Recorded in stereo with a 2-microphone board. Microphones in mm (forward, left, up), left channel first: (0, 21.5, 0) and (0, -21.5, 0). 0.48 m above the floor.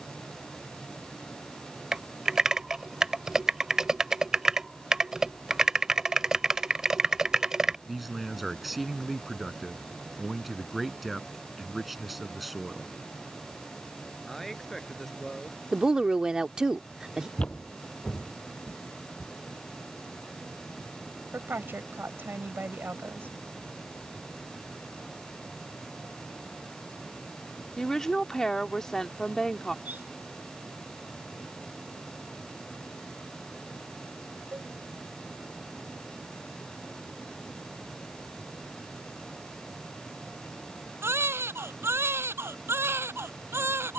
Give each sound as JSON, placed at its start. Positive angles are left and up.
{"t": 1.9, "sound": "typing on a keyboard", "side_deg": -10}
{"t": 7.9, "sound": "a man speaking", "side_deg": 0}
{"t": 14.3, "sound": "a man speaking", "side_deg": 5}
{"t": 15.7, "sound": "a woman speaking", "side_deg": -15}
{"t": 17.4, "sound": "footsteps", "side_deg": 25}
{"t": 21.3, "sound": "a woman speaking", "side_deg": -60}
{"t": 27.8, "sound": "a woman speaking", "side_deg": 15}
{"t": 29.9, "sound": "cutlery clinking", "side_deg": -45}
{"t": 34.5, "sound": "a cowbell", "side_deg": -65}
{"t": 41.0, "sound": "a baby crying", "side_deg": -80}